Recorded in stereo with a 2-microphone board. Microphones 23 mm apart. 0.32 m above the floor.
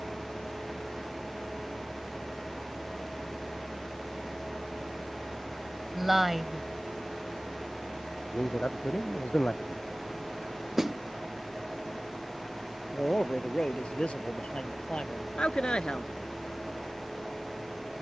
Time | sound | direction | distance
5.9 | a woman speaking | 5° right (ahead or behind) | ?
8.3 | a man speaking | 65° left (ahead or behind) | ?
10.8 | a snare drum | 10° right (ahead or behind) | ?
12.9 | a man speaking | 50° left (ahead or behind) | ?
15.4 | a man speaking | 45° left (ahead or behind) | ?